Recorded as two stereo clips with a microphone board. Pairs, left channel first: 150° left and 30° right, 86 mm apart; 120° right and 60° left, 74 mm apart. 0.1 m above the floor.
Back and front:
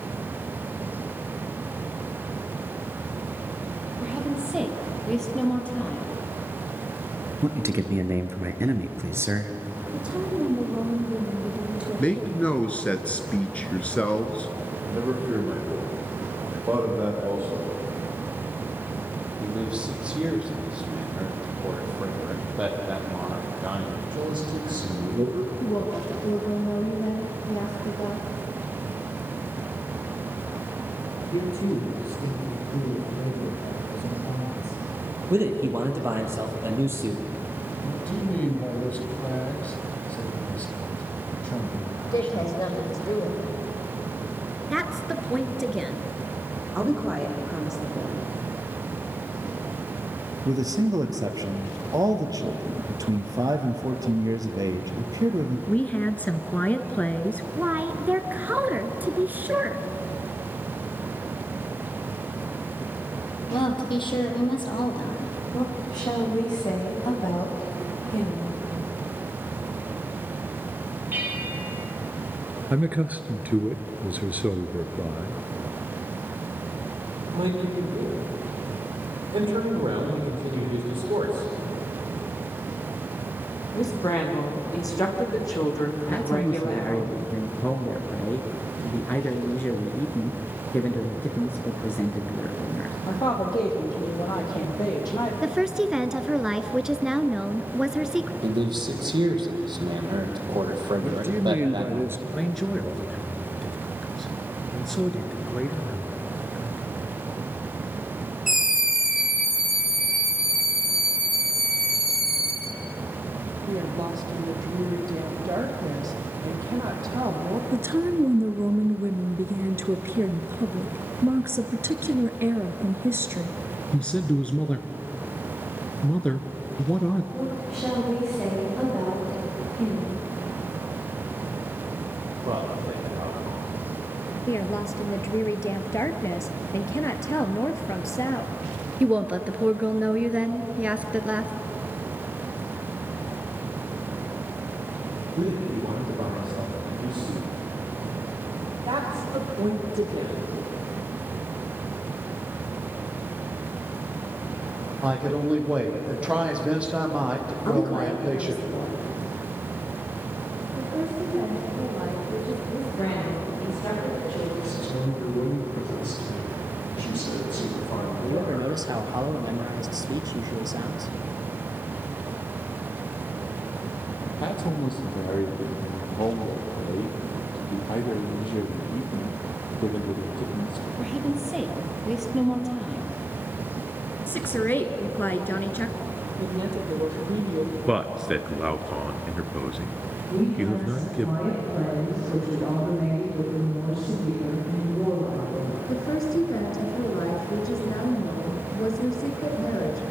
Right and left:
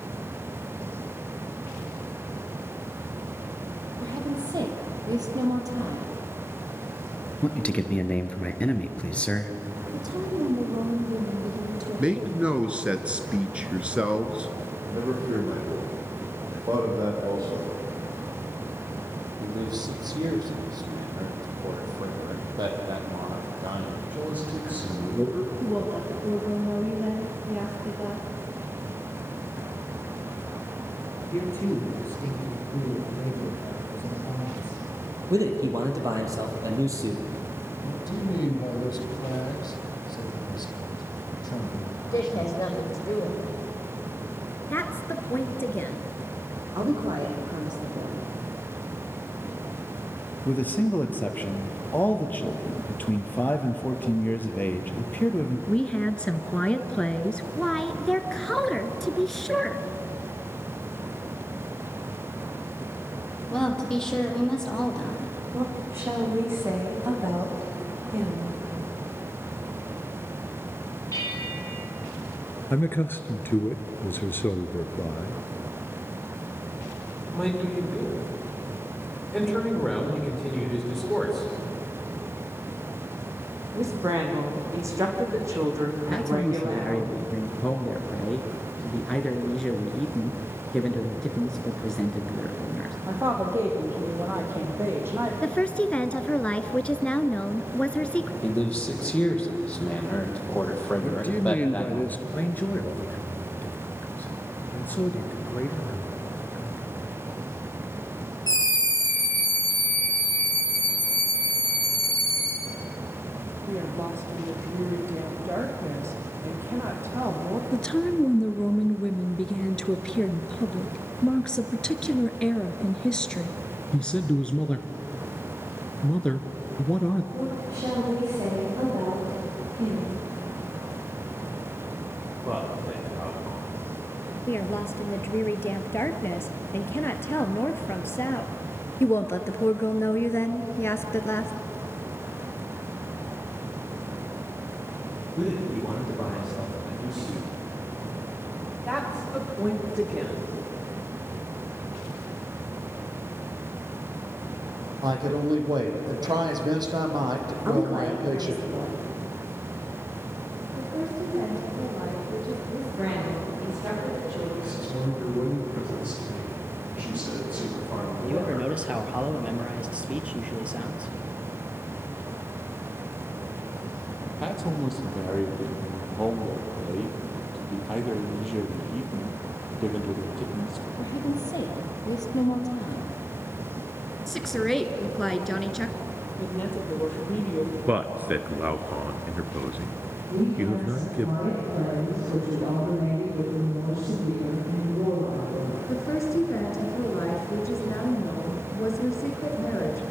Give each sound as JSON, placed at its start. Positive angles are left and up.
{"t": 4.0, "sound": "a woman speaking", "azimuth_deg": 45, "distance_m": 4.0}
{"t": 7.4, "sound": "a man speaking", "azimuth_deg": -60, "distance_m": 1.8}
{"t": 9.9, "sound": "a woman speaking", "azimuth_deg": 45, "distance_m": 4.5}
{"t": 12.0, "sound": "a man speaking", "azimuth_deg": 105, "distance_m": 1.3}
{"t": 14.9, "sound": "a man speaking", "azimuth_deg": 35, "distance_m": 4.0}
{"t": 19.4, "sound": "a man speaking", "azimuth_deg": 45, "distance_m": 3.5}
{"t": 24.1, "sound": "a man speaking", "azimuth_deg": -10, "distance_m": 6.5}
{"t": 25.6, "sound": "a woman speaking", "azimuth_deg": 130, "distance_m": 2.5}
{"t": 31.3, "sound": "a man speaking", "azimuth_deg": -175, "distance_m": 8.5}
{"t": 35.3, "sound": "a man speaking", "azimuth_deg": 25, "distance_m": 3.0}
{"t": 37.8, "sound": "a man speaking", "azimuth_deg": -140, "distance_m": 3.5}
{"t": 42.1, "sound": "a woman speaking", "azimuth_deg": -165, "distance_m": 5.0}
{"t": 44.7, "sound": "a woman speaking", "azimuth_deg": -115, "distance_m": 1.7}
{"t": 46.8, "sound": "a woman speaking", "azimuth_deg": 55, "distance_m": 4.5}
{"t": 50.5, "sound": "a man speaking", "azimuth_deg": -60, "distance_m": 2.0}
{"t": 55.7, "sound": "a woman speaking", "azimuth_deg": -170, "distance_m": 1.3}
{"t": 57.6, "sound": "a woman speaking", "azimuth_deg": -45, "distance_m": 1.3}
{"t": 63.5, "sound": "a woman speaking", "azimuth_deg": 160, "distance_m": 4.0}
{"t": 65.5, "sound": "a woman speaking", "azimuth_deg": 115, "distance_m": 6.5}
{"t": 71.1, "sound": "a bell", "azimuth_deg": -95, "distance_m": 3.0}
{"t": 72.7, "sound": "a man speaking", "azimuth_deg": -90, "distance_m": 1.3}
{"t": 77.2, "sound": "a man speaking", "azimuth_deg": -35, "distance_m": 7.0}
{"t": 83.7, "sound": "a woman speaking", "azimuth_deg": 105, "distance_m": 4.5}
{"t": 86.1, "sound": "a man speaking", "azimuth_deg": 170, "distance_m": 1.8}
{"t": 93.1, "sound": "a woman speaking", "azimuth_deg": 115, "distance_m": 4.0}
{"t": 95.4, "sound": "a woman speaking", "azimuth_deg": -95, "distance_m": 1.1}
{"t": 98.4, "sound": "a man speaking", "azimuth_deg": -50, "distance_m": 3.5}
{"t": 101.0, "sound": "a man speaking", "azimuth_deg": -70, "distance_m": 1.5}
{"t": 102.3, "sound": "a man speaking", "azimuth_deg": -130, "distance_m": 1.7}
{"t": 108.5, "sound": "a scream", "azimuth_deg": 55, "distance_m": 3.0}
{"t": 113.7, "sound": "a woman speaking", "azimuth_deg": 5, "distance_m": 3.5}
{"t": 117.7, "sound": "a woman speaking", "azimuth_deg": -55, "distance_m": 1.2}
{"t": 123.9, "sound": "a man speaking", "azimuth_deg": -165, "distance_m": 1.1}
{"t": 127.3, "sound": "a woman speaking", "azimuth_deg": 65, "distance_m": 8.5}
{"t": 132.4, "sound": "a man speaking", "azimuth_deg": -5, "distance_m": 4.0}
{"t": 134.5, "sound": "a woman speaking", "azimuth_deg": -165, "distance_m": 1.6}
{"t": 139.0, "sound": "a woman speaking", "azimuth_deg": -95, "distance_m": 1.4}
{"t": 145.3, "sound": "a man speaking", "azimuth_deg": -25, "distance_m": 4.5}
{"t": 148.8, "sound": "a woman speaking", "azimuth_deg": -20, "distance_m": 8.0}
{"t": 155.0, "sound": "a man speaking", "azimuth_deg": 45, "distance_m": 3.5}
{"t": 157.7, "sound": "a woman speaking", "azimuth_deg": 115, "distance_m": 4.5}
{"t": 160.8, "sound": "a woman speaking", "azimuth_deg": 35, "distance_m": 4.5}
{"t": 162.7, "sound": "a woman speaking", "azimuth_deg": 110, "distance_m": 9.0}
{"t": 164.6, "sound": "a man speaking", "azimuth_deg": 125, "distance_m": 8.5}
{"t": 168.2, "sound": "a man speaking", "azimuth_deg": -10, "distance_m": 1.8}
{"t": 174.4, "sound": "a man speaking", "azimuth_deg": 145, "distance_m": 2.5}
{"t": 181.0, "sound": "a woman speaking", "azimuth_deg": -115, "distance_m": 2.5}
{"t": 184.3, "sound": "a woman speaking", "azimuth_deg": 160, "distance_m": 1.5}
{"t": 186.4, "sound": "a woman speaking", "azimuth_deg": -60, "distance_m": 3.5}
{"t": 187.9, "sound": "a man speaking", "azimuth_deg": 40, "distance_m": 1.1}
{"t": 190.3, "sound": "a woman speaking", "azimuth_deg": 60, "distance_m": 9.5}
{"t": 195.9, "sound": "a woman speaking", "azimuth_deg": -170, "distance_m": 6.5}